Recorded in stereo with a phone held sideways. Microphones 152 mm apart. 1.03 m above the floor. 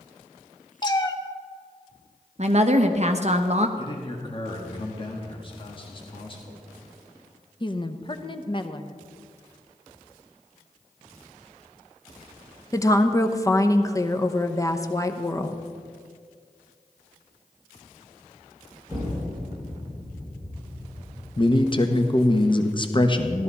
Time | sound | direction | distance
0.8 | a cat meowing | 30° left (ahead or behind) | 0.8 m
2.4 | a woman speaking | 50° right (ahead or behind) | 1.0 m
3.8 | a man speaking | 35° left (ahead or behind) | 1.8 m
7.6 | a woman speaking | 35° left (ahead or behind) | 0.9 m
12.7 | a woman speaking | 20° left (ahead or behind) | 0.9 m
18.9 | an explosion | 15° right (ahead or behind) | 4.5 m
21.4 | a man speaking | 35° left (ahead or behind) | 0.9 m